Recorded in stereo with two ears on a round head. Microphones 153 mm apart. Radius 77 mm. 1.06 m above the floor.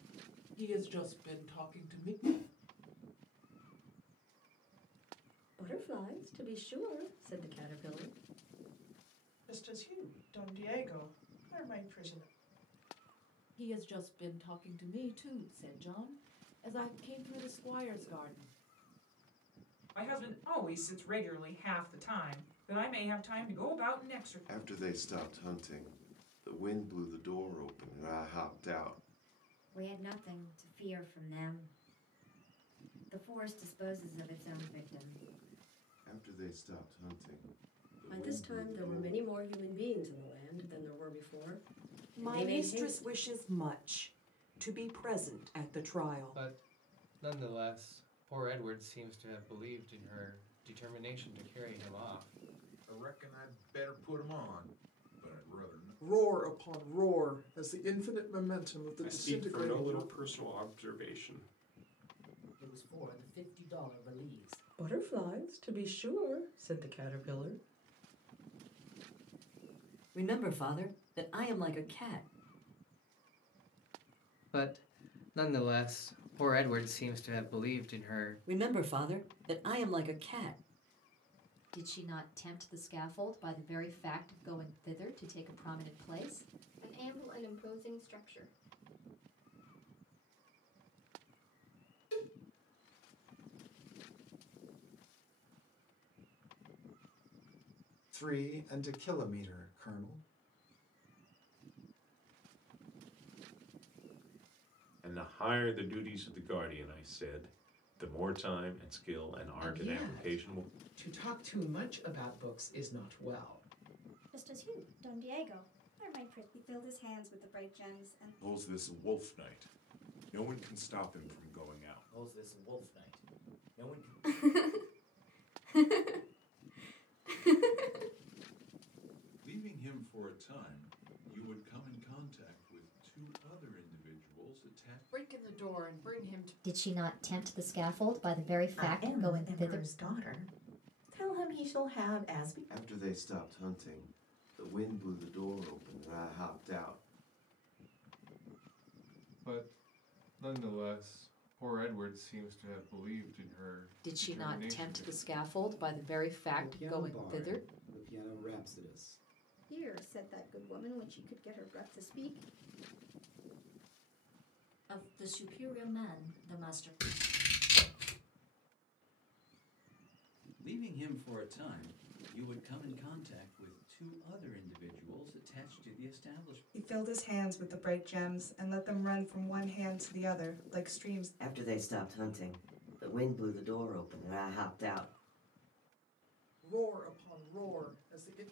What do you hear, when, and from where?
0.6 s a woman speaking: 60° left (ahead or behind), 1.5 m
2.2 s a whoosh: 55° left (ahead or behind), 1.7 m
5.6 s a woman speaking: 5° left (ahead or behind), 0.9 m
9.5 s a woman speaking: 80° left, 1.9 m
13.6 s a woman speaking: 35° left (ahead or behind), 0.6 m
19.9 s a woman speaking: 75° left (ahead or behind), 1.7 m
24.5 s a man speaking: 50° left (ahead or behind), 0.7 m
29.7 s a woman speaking: 60° left (ahead or behind), 1.4 m
36.1 s a man speaking: 65° left (ahead or behind), 2 m
38.1 s a woman speaking: 70° left (ahead or behind), 1.2 m
42.2 s a woman speaking: 10° right (ahead or behind), 0.8 m
46.4 s a man speaking: 35° right (ahead or behind), 0.7 m
52.9 s a man speaking: 85° left, 1.8 m
56.0 s a woman speaking: 20° left (ahead or behind), 0.7 m
59.0 s a man speaking: 80° left, 1.3 m
62.6 s a man speaking: 70° left (ahead or behind), 1.4 m
64.8 s a woman speaking: 10° right (ahead or behind), 0.8 m
70.2 s a man speaking: 10° left (ahead or behind), 0.7 m
74.5 s a man speaking: 55° left (ahead or behind), 0.5 m
78.5 s a man speaking: 35° right (ahead or behind), 0.5 m
81.7 s a woman speaking: 15° left (ahead or behind), 1.0 m
86.8 s a woman speaking: 65° left (ahead or behind), 1.4 m
92.1 s a cowbell: 70° left (ahead or behind), 2.0 m
98.1 s a man speaking: 65° left (ahead or behind), 1.1 m
105.0 s a man speaking: 5° right (ahead or behind), 0.8 m
109.6 s a woman speaking: 80° left, 1.9 m
114.3 s a woman speaking: 45° right (ahead or behind), 0.7 m
116.5 s a woman speaking: 70° left (ahead or behind), 1.2 m
118.4 s a man speaking: 60° left (ahead or behind), 0.7 m
122.1 s a man speaking: 40° left (ahead or behind), 1.0 m
124.2 s a giggle: 15° left (ahead or behind), 0.8 m
129.4 s a man speaking: 70° left (ahead or behind), 2 m
135.1 s a woman speaking: 25° left (ahead or behind), 0.8 m
136.6 s a woman speaking: 20° right (ahead or behind), 0.9 m
138.8 s a woman speaking: 70° left (ahead or behind), 1.5 m
142.7 s a man speaking: 75° left (ahead or behind), 1.2 m
149.4 s a man speaking: 15° right (ahead or behind), 1.1 m
154.0 s a woman speaking: 20° left (ahead or behind), 0.6 m
156.6 s a man speaking: 65° left (ahead or behind), 1.9 m
159.7 s a woman speaking: 75° left (ahead or behind), 1.1 m
164.9 s a woman speaking: 65° left (ahead or behind), 2 m
167.0 s scissors: 75° left (ahead or behind), 1.0 m
170.6 s a man speaking: 50° left (ahead or behind), 1.5 m
176.7 s a woman speaking: 75° left (ahead or behind), 1.7 m
181.4 s a man speaking: 60° left (ahead or behind), 1.1 m
186.6 s a woman speaking: 70° left (ahead or behind), 1.8 m